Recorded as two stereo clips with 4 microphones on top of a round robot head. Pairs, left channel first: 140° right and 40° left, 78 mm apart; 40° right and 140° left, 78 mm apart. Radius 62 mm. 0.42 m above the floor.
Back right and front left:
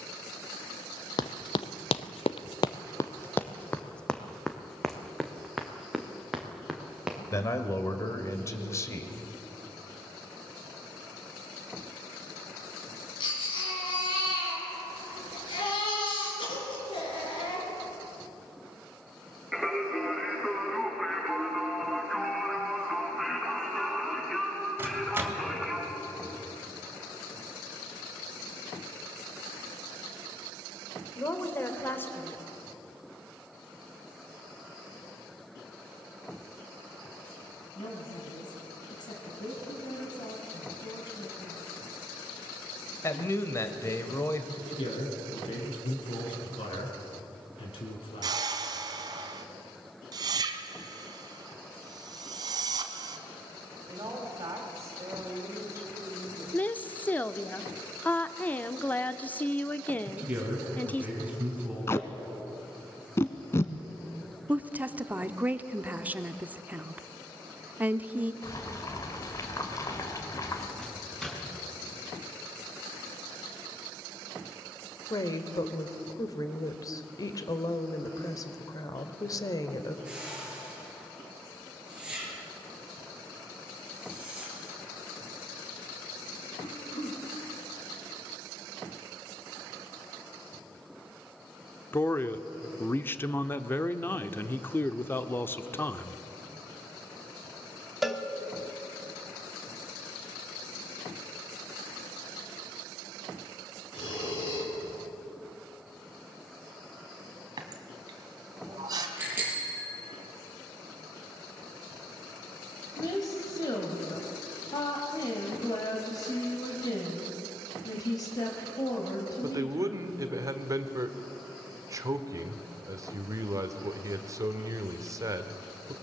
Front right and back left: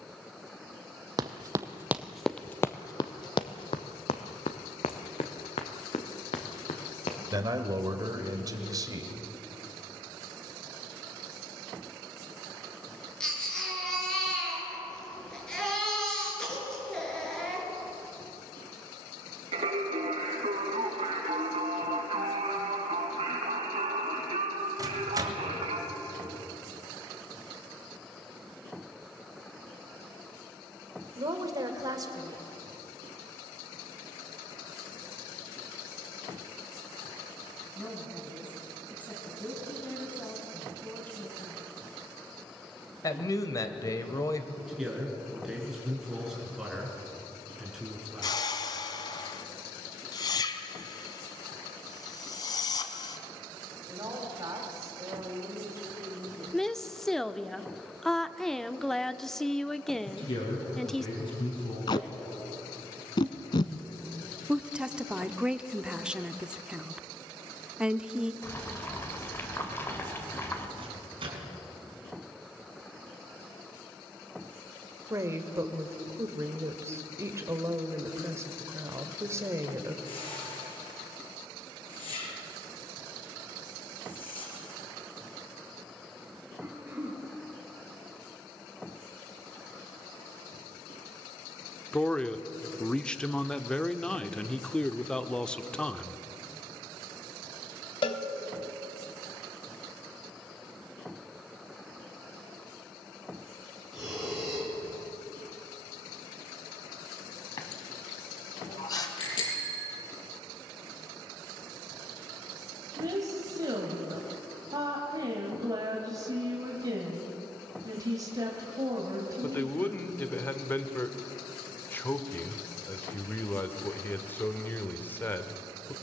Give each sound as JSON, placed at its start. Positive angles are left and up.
{"t": 1.2, "sound": "running footsteps", "azimuth_deg": 180, "distance_m": 0.9}
{"t": 7.3, "sound": "a man speaking", "azimuth_deg": 175, "distance_m": 2.0}
{"t": 13.2, "sound": "a baby crying", "azimuth_deg": -125, "distance_m": 5.5}
{"t": 19.5, "sound": "singing", "azimuth_deg": 130, "distance_m": 5.0}
{"t": 24.8, "sound": "a microwave", "azimuth_deg": 100, "distance_m": 2.5}
{"t": 31.1, "sound": "a woman speaking", "azimuth_deg": 160, "distance_m": 2.0}
{"t": 37.8, "sound": "a woman speaking", "azimuth_deg": -110, "distance_m": 4.0}
{"t": 43.0, "sound": "a man speaking", "azimuth_deg": -85, "distance_m": 1.7}
{"t": 44.6, "sound": "a man speaking", "azimuth_deg": -135, "distance_m": 4.5}
{"t": 48.2, "sound": "a whoosh", "azimuth_deg": 0, "distance_m": 1.2}
{"t": 53.9, "sound": "a woman speaking", "azimuth_deg": 90, "distance_m": 2.5}
{"t": 56.5, "sound": "a woman speaking", "azimuth_deg": -115, "distance_m": 0.8}
{"t": 60.1, "sound": "a man speaking", "azimuth_deg": -30, "distance_m": 5.5}
{"t": 61.9, "sound": "tape being pulled", "azimuth_deg": -80, "distance_m": 0.9}
{"t": 64.5, "sound": "a woman speaking", "azimuth_deg": 75, "distance_m": 0.9}
{"t": 68.4, "sound": "boiling", "azimuth_deg": -100, "distance_m": 2.5}
{"t": 70.8, "sound": "a microwave", "azimuth_deg": 135, "distance_m": 4.0}
{"t": 75.1, "sound": "a woman speaking", "azimuth_deg": -170, "distance_m": 1.7}
{"t": 80.0, "sound": "a whoosh", "azimuth_deg": -40, "distance_m": 6.0}
{"t": 86.6, "sound": "throat clearing", "azimuth_deg": -150, "distance_m": 8.0}
{"t": 91.9, "sound": "a man speaking", "azimuth_deg": -110, "distance_m": 0.9}
{"t": 98.0, "sound": "a cowbell", "azimuth_deg": -45, "distance_m": 1.6}
{"t": 103.9, "sound": "breathing", "azimuth_deg": -135, "distance_m": 8.5}
{"t": 107.6, "sound": "a running tap", "azimuth_deg": 0, "distance_m": 2.5}
{"t": 109.2, "sound": "a bicycle bell", "azimuth_deg": -25, "distance_m": 9.5}
{"t": 113.0, "sound": "a woman speaking", "azimuth_deg": 180, "distance_m": 2.5}
{"t": 119.4, "sound": "a man speaking", "azimuth_deg": 15, "distance_m": 1.5}